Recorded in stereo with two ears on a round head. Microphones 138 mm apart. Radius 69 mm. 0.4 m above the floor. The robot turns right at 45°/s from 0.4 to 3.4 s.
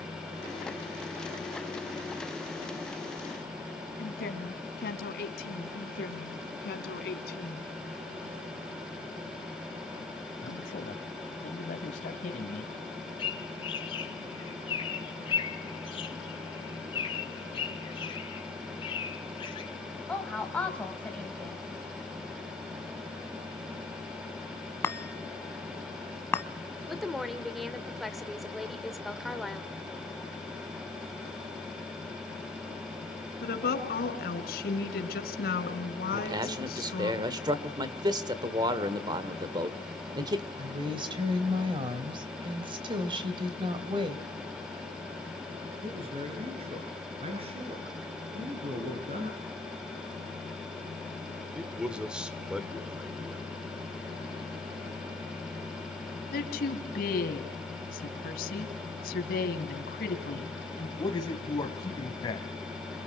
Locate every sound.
4.0 s a woman speaking: 65° left (ahead or behind), 3 m
5.7 s a woman speaking: 70° left (ahead or behind), 3.5 m
10.4 s a man speaking: 55° left (ahead or behind), 2.5 m
13.2 s a bird: 35° left (ahead or behind), 3 m
20.1 s a woman speaking: 10° left (ahead or behind), 1.9 m
24.8 s a chime: 15° left (ahead or behind), 1.2 m
26.9 s a woman speaking: centre (ahead or behind), 1.6 m
33.4 s a woman speaking: 70° left (ahead or behind), 4.5 m
36.1 s a man speaking: 25° right (ahead or behind), 1.6 m
40.6 s a woman speaking: 30° right (ahead or behind), 2.5 m
45.8 s a man speaking: 40° right (ahead or behind), 6 m
51.5 s a man speaking: 5° right (ahead or behind), 0.9 m
56.3 s a woman speaking: 65° left (ahead or behind), 3.5 m
61.0 s a man speaking: 25° left (ahead or behind), 2.5 m